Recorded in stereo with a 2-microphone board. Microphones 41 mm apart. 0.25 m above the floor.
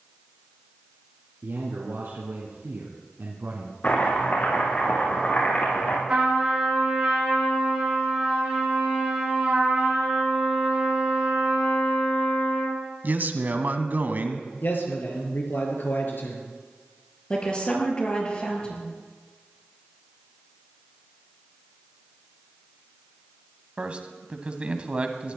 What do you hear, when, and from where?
1.4 s a man speaking: 65° right (ahead or behind), 3.5 m; by 3.7 s 60° right (ahead or behind), 2.5 m
3.8 s chopping: 40° left (ahead or behind), 6 m
6.1 s a trumpet: 30° right (ahead or behind), 7 m
13.0 s a man speaking: 50° right (ahead or behind), 1.6 m
14.6 s a man speaking: 60° left (ahead or behind), 5 m
17.3 s a woman speaking: 25° left (ahead or behind), 6 m
23.8 s a man speaking: 30° right (ahead or behind), 1.7 m